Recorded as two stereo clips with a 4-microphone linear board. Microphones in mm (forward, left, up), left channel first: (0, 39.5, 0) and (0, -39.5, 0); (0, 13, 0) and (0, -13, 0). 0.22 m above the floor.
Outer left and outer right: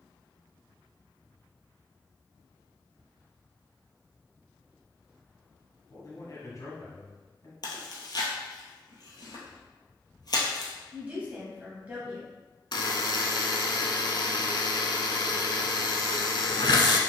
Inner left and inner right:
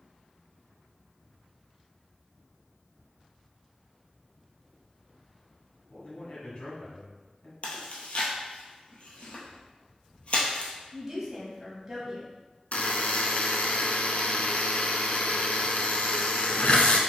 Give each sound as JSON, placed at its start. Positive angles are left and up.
{"t": 5.9, "sound": "a man speaking", "side_deg": 40, "distance_m": 1.5}
{"t": 7.6, "sound": "chewing", "side_deg": 55, "distance_m": 1.2}
{"t": 10.9, "sound": "a woman speaking", "side_deg": -20, "distance_m": 1.0}
{"t": 12.7, "sound": "a buzzer", "side_deg": 65, "distance_m": 0.6}